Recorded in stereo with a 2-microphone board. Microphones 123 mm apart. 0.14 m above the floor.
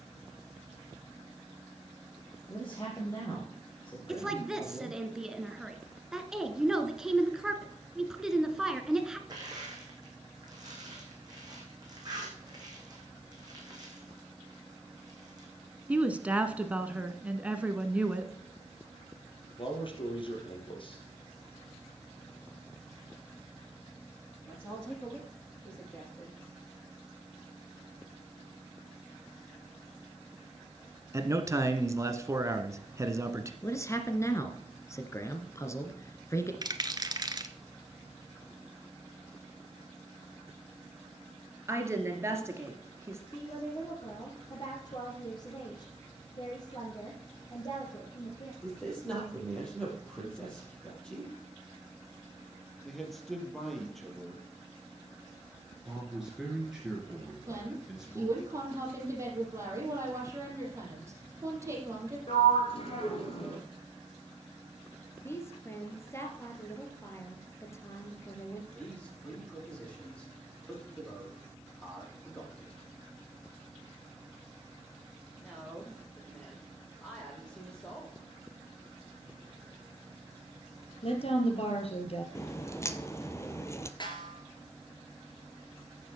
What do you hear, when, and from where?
2.5 s a man speaking: 20° left (ahead or behind), 3.5 m
4.1 s a woman speaking: 5° right (ahead or behind), 1.4 m
9.3 s crushing: 35° right (ahead or behind), 3.5 m
15.9 s a woman speaking: 10° right (ahead or behind), 1.1 m
19.6 s a man speaking: 45° left (ahead or behind), 3 m
24.4 s a woman speaking: 10° left (ahead or behind), 6.5 m
31.1 s a man speaking: 25° right (ahead or behind), 1.3 m
33.6 s a man speaking: 25° left (ahead or behind), 1.6 m
36.6 s a rattle: 35° right (ahead or behind), 0.9 m
41.7 s a woman speaking: 20° right (ahead or behind), 2.5 m
43.3 s a woman speaking: 40° left (ahead or behind), 3 m
48.6 s a man speaking: 5° left (ahead or behind), 5 m
52.9 s a man speaking: centre (ahead or behind), 3 m
55.9 s a man speaking: 5° right (ahead or behind), 2.5 m
57.5 s a woman speaking: 25° right (ahead or behind), 4.5 m
62.3 s a sliding door: 55° left (ahead or behind), 2.5 m
65.2 s a woman speaking: 20° left (ahead or behind), 2.5 m
68.7 s a man speaking: 10° left (ahead or behind), 6.5 m
75.3 s a man speaking: 15° left (ahead or behind), 6.5 m
81.0 s a woman speaking: 55° left (ahead or behind), 2.5 m
82.3 s a crack: 25° left (ahead or behind), 0.8 m
84.0 s a snare drum: 40° left (ahead or behind), 2 m